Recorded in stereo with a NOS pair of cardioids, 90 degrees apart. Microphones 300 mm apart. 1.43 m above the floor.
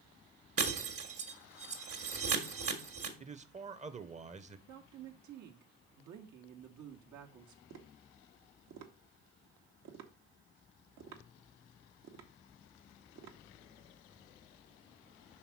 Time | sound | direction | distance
0.6 | breaking glass | 50° right | 1.6 m
3.2 | a man speaking | 25° right | 0.8 m
4.7 | a woman speaking | 70° right | 1.4 m
7.7 | tapping | 65° right | 1.3 m